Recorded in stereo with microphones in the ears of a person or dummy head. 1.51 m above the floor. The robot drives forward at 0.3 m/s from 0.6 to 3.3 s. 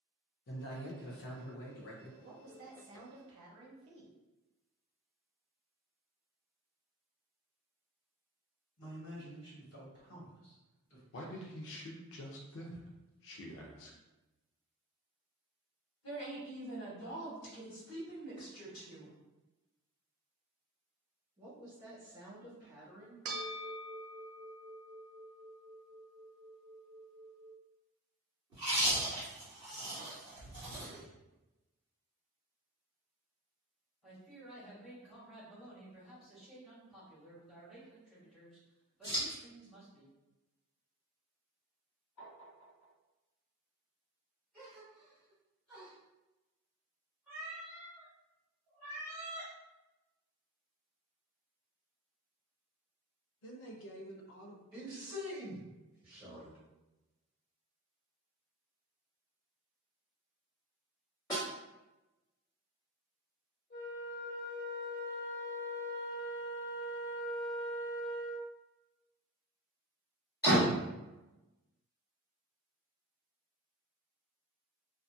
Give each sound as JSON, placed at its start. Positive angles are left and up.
{"t": 0.5, "sound": "a man speaking", "side_deg": 55, "distance_m": 0.7}
{"t": 2.2, "sound": "a woman speaking", "side_deg": -45, "distance_m": 0.7}
{"t": 8.8, "sound": "a man speaking", "side_deg": 65, "distance_m": 1.4}
{"t": 11.1, "sound": "a man speaking", "side_deg": 75, "distance_m": 0.5}
{"t": 16.0, "sound": "a woman speaking", "side_deg": 75, "distance_m": 1.3}
{"t": 21.4, "sound": "a woman speaking", "side_deg": -15, "distance_m": 1.4}
{"t": 23.2, "sound": "a bell", "side_deg": -45, "distance_m": 0.6}
{"t": 28.5, "sound": "chewing", "side_deg": -10, "distance_m": 1.7}
{"t": 34.0, "sound": "a man speaking", "side_deg": 0, "distance_m": 1.1}
{"t": 39.0, "sound": "scissors", "side_deg": 30, "distance_m": 1.7}
{"t": 42.2, "sound": "tapping", "side_deg": 80, "distance_m": 1.3}
{"t": 44.5, "sound": "a gasp", "side_deg": 5, "distance_m": 1.6}
{"t": 47.3, "sound": "a cat meowing", "side_deg": -5, "distance_m": 1.6}
{"t": 53.4, "sound": "a woman speaking", "side_deg": 70, "distance_m": 0.6}
{"t": 54.7, "sound": "a man speaking", "side_deg": -10, "distance_m": 1.2}
{"t": 61.3, "sound": "a snare drum", "side_deg": 15, "distance_m": 1.3}
{"t": 63.7, "sound": "a flute", "side_deg": 45, "distance_m": 1.5}
{"t": 70.4, "sound": "a door slam", "side_deg": 20, "distance_m": 1.2}